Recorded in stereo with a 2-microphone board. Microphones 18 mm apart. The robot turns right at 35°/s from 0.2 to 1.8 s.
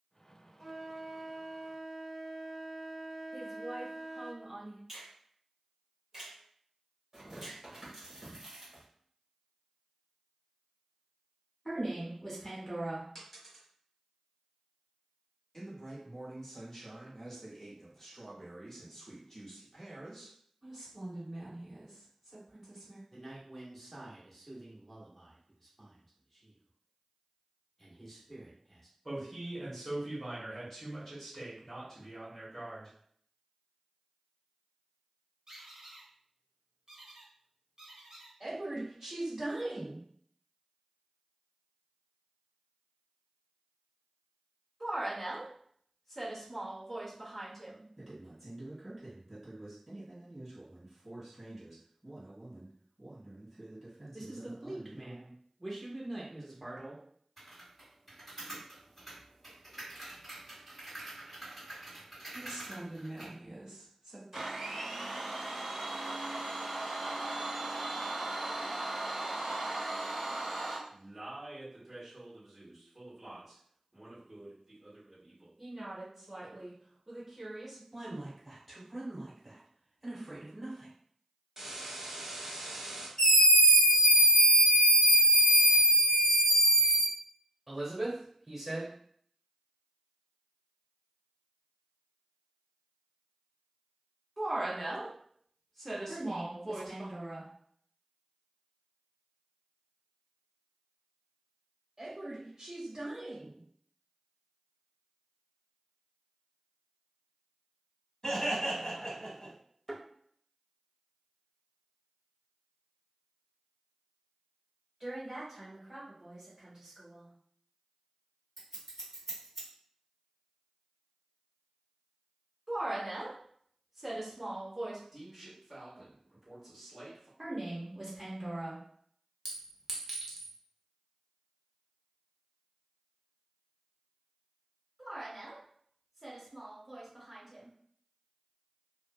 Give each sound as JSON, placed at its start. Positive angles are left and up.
{"t": 0.6, "sound": "a flute", "azimuth_deg": 140, "distance_m": 2.0}
{"t": 3.3, "sound": "a woman speaking", "side_deg": -15, "distance_m": 0.8}
{"t": 4.9, "sound": "a finger snap", "side_deg": -15, "distance_m": 1.3}
{"t": 7.1, "sound": "tearing paper", "side_deg": -25, "distance_m": 1.3}
{"t": 11.7, "sound": "a woman speaking", "side_deg": 30, "distance_m": 1.0}
{"t": 13.2, "sound": "a dropped coin", "side_deg": 10, "distance_m": 0.9}
{"t": 15.5, "sound": "a man speaking", "side_deg": 30, "distance_m": 0.9}
{"t": 20.6, "sound": "a woman speaking", "side_deg": -10, "distance_m": 2.0}
{"t": 23.1, "sound": "a man speaking", "side_deg": 20, "distance_m": 0.8}
{"t": 29.1, "sound": "a man speaking", "side_deg": 30, "distance_m": 1.3}
{"t": 35.5, "sound": "a squeak", "side_deg": -25, "distance_m": 0.8}
{"t": 38.4, "sound": "a woman speaking", "side_deg": -25, "distance_m": 1.9}
{"t": 44.8, "sound": "a woman speaking", "side_deg": 10, "distance_m": 0.9}
{"t": 48.0, "sound": "a man speaking", "side_deg": 5, "distance_m": 2.0}
{"t": 54.1, "sound": "a man speaking", "side_deg": 15, "distance_m": 0.7}
{"t": 57.4, "sound": "typing on a keyboard", "side_deg": 10, "distance_m": 2.0}
{"t": 62.3, "sound": "a woman speaking", "side_deg": -45, "distance_m": 1.2}
{"t": 64.3, "sound": "a blender", "side_deg": -25, "distance_m": 1.1}
{"t": 70.9, "sound": "a man speaking", "side_deg": -10, "distance_m": 1.3}
{"t": 75.6, "sound": "a woman speaking", "side_deg": 0, "distance_m": 1.5}
{"t": 77.9, "sound": "a woman speaking", "side_deg": 0, "distance_m": 1.0}
{"t": 81.6, "sound": "a hiss", "side_deg": -20, "distance_m": 0.8}
{"t": 83.2, "sound": "a scream", "side_deg": 40, "distance_m": 1.2}
{"t": 87.7, "sound": "a man speaking", "side_deg": -10, "distance_m": 0.9}
{"t": 94.4, "sound": "a woman speaking", "side_deg": 15, "distance_m": 0.8}
{"t": 96.1, "sound": "a woman speaking", "side_deg": 0, "distance_m": 1.2}
{"t": 102.0, "sound": "a woman speaking", "side_deg": -30, "distance_m": 0.9}
{"t": 108.2, "sound": "laughter", "side_deg": 30, "distance_m": 0.9}
{"t": 109.9, "sound": "a thud", "side_deg": 15, "distance_m": 0.7}
{"t": 115.0, "sound": "a woman speaking", "side_deg": -25, "distance_m": 1.3}
{"t": 118.6, "sound": "scissors", "side_deg": 10, "distance_m": 1.6}
{"t": 122.7, "sound": "a woman speaking", "side_deg": -15, "distance_m": 0.8}
{"t": 125.1, "sound": "a man speaking", "side_deg": -5, "distance_m": 1.4}
{"t": 127.4, "sound": "a woman speaking", "side_deg": -25, "distance_m": 1.0}
{"t": 129.4, "sound": "a clink", "side_deg": -10, "distance_m": 0.6}
{"t": 135.0, "sound": "a woman speaking", "side_deg": 0, "distance_m": 1.0}